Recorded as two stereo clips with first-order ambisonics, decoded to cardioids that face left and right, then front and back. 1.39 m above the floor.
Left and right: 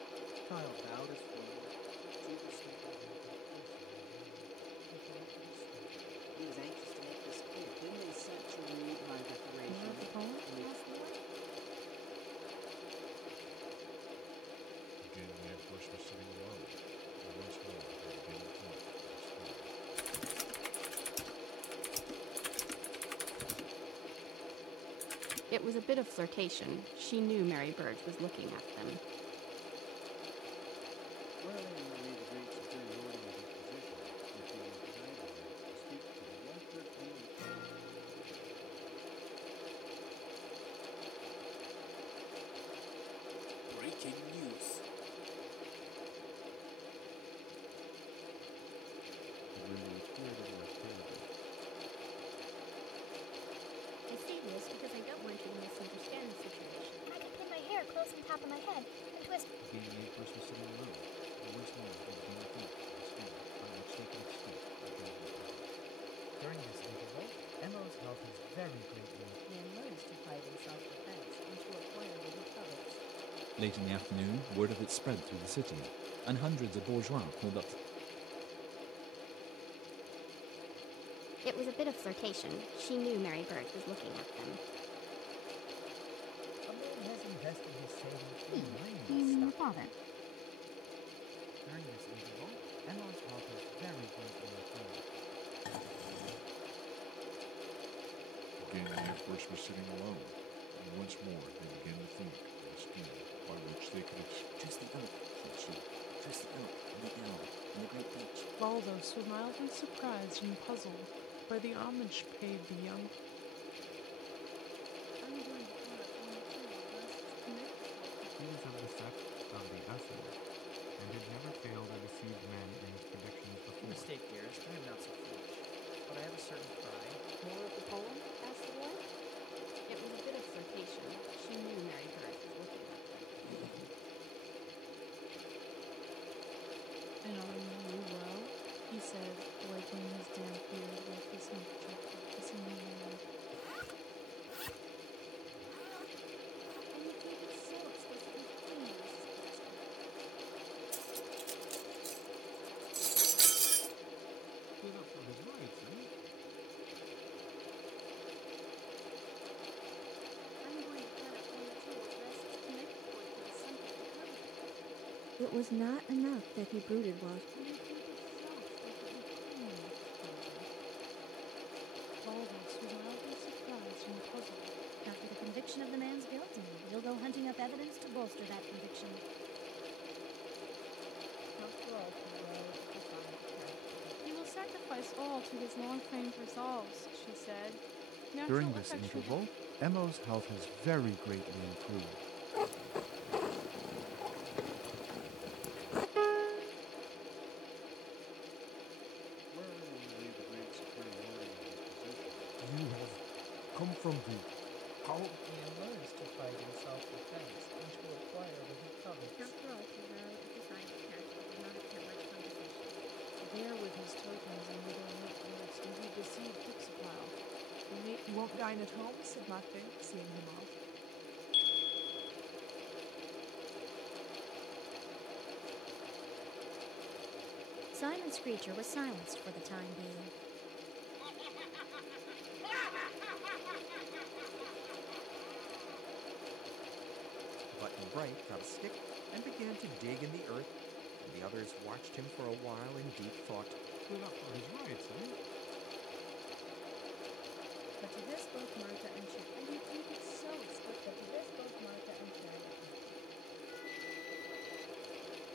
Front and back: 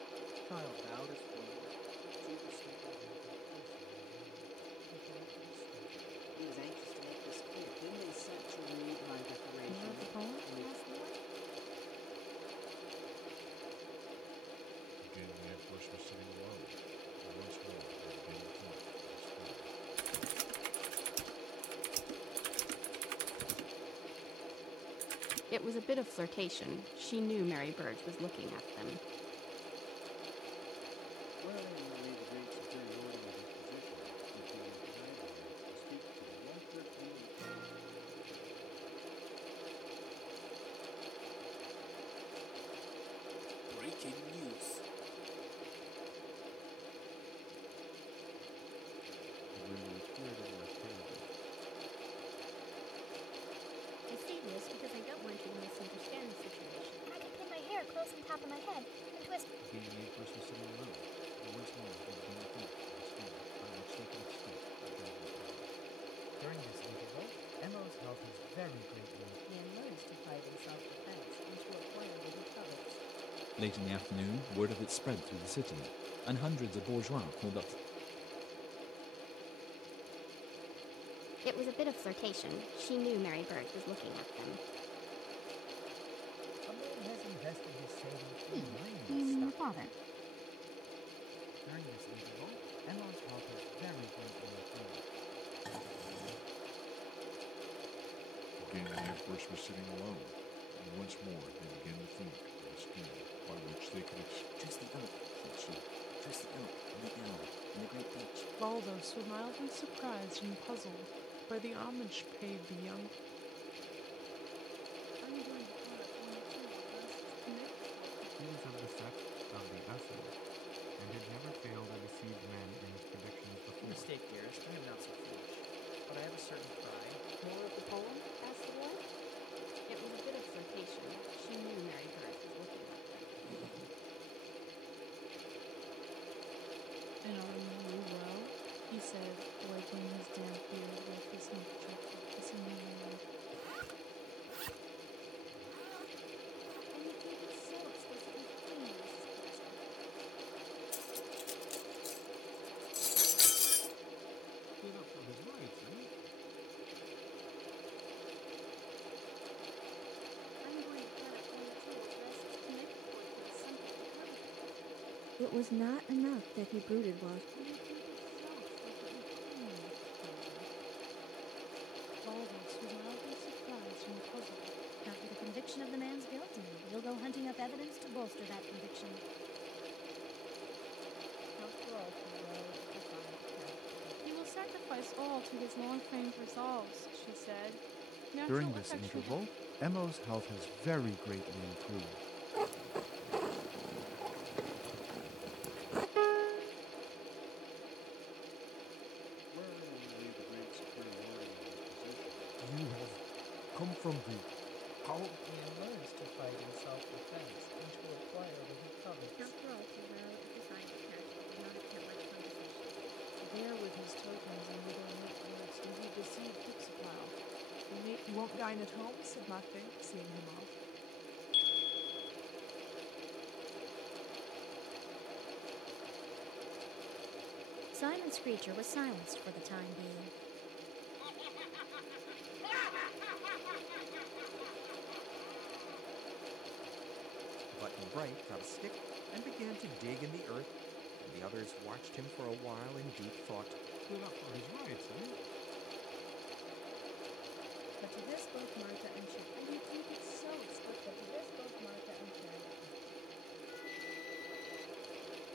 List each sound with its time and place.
0.5 s a man speaking: 90° left; by 6.3 s 135° left
6.4 s a man speaking: 35° left
7.8 s a woman speaking: 45° right
9.7 s a woman speaking: 70° right
15.0 s a man speaking: 165° right
19.9 s typing on a keyboard: 175° left
25.5 s a woman speaking: 80° right
31.4 s a man speaking: 15° left
37.4 s a guitar: 110° left
43.7 s a man speaking: 85° left
49.5 s a man speaking: 85° left
54.1 s a woman speaking: 115° right
57.1 s a woman speaking: 90° left
59.6 s a man speaking: 75° left
66.4 s a man speaking: 40° left
69.5 s a woman speaking: 5° left
73.6 s a man speaking: 70° right
81.5 s a woman speaking: 30° left
86.7 s a man speaking: 115° left
88.5 s a woman speaking: 95° left
91.7 s a man speaking: 20° right
95.7 s dishes clattering: 90° left
98.6 s a man speaking: 75° right
104.6 s a man speaking: 60° right
108.6 s a woman speaking: 95° left
115.2 s a woman speaking: 165° right
118.4 s a man speaking: 125° left
123.8 s a man speaking: 10° left
127.4 s a woman speaking: straight ahead
129.9 s a woman speaking: 45° left
133.4 s a drawer: 105° left
137.2 s a woman speaking: 170° right
143.5 s a zipper: 170° left
146.9 s a woman speaking: 50° right
150.9 s cutlery clinking: 45° right
154.8 s a man speaking: 55° left
160.6 s a woman speaking: 160° right
165.4 s a woman speaking: 140° right
167.5 s a woman speaking: 130° left
172.2 s a woman speaking: 60° left
175.1 s a woman speaking: 75° right
181.6 s a woman speaking: 70° left
184.2 s a woman speaking: 165° left
188.5 s a man speaking: 85° right
192.5 s a cat meowing: 115° left
196.2 s a piano: 155° right
199.5 s a man speaking: 15° left
202.6 s a man speaking: 65° left
205.5 s a woman speaking: 30° right
209.4 s a woman speaking: 170° left
213.4 s a woman speaking: 30° left
218.3 s a woman speaking: 55° right
221.5 s a chime: 45° left
227.9 s a woman speaking: 165° right
231.2 s laughter: 20° left
237.7 s a man speaking: 125° right
244.1 s a man speaking: 45° left
248.0 s a woman speaking: 20° left
249.6 s a woman speaking: 20° left
251.1 s a woman speaking: 85° left
253.7 s a flute: 45° left